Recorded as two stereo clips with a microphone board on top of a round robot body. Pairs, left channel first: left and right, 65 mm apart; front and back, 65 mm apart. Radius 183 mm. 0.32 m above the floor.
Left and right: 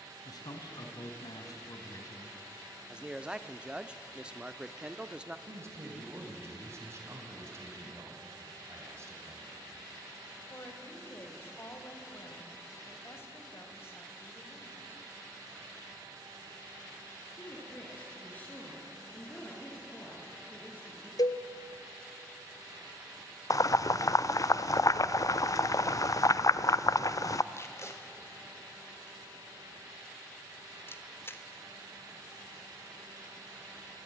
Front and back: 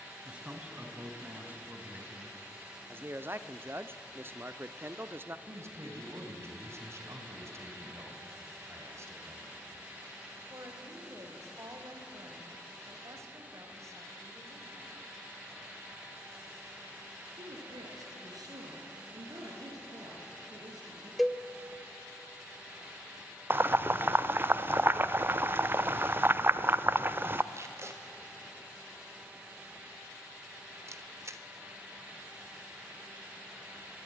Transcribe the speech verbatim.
The stumps are both masked or broken. As near as I can judge, Miss Margaret Kendall does not... Please pay royalty since Doctor was taken ill, I asked the Kendall. For a few days, all went well, but Esther felt slightly relieved. He appears to be sure, and though at his point, it is to be...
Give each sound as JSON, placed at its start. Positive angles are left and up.
{"t": 0.2, "sound": "a man speaking", "azimuth_deg": 105, "distance_m": 4.0}
{"t": 2.9, "sound": "a man speaking", "azimuth_deg": -155, "distance_m": 1.1}
{"t": 5.5, "sound": "a man speaking", "azimuth_deg": -135, "distance_m": 4.5}
{"t": 10.5, "sound": "a woman speaking", "azimuth_deg": 140, "distance_m": 4.0}
{"t": 17.4, "sound": "a woman speaking", "azimuth_deg": 155, "distance_m": 6.0}
{"t": 21.2, "sound": "a cowbell", "azimuth_deg": 90, "distance_m": 1.5}
{"t": 23.5, "sound": "boiling", "azimuth_deg": 125, "distance_m": 0.7}
{"t": 27.5, "sound": "tape being pulled", "azimuth_deg": 135, "distance_m": 3.0}
{"t": 30.9, "sound": "a camera shutter", "azimuth_deg": 140, "distance_m": 1.4}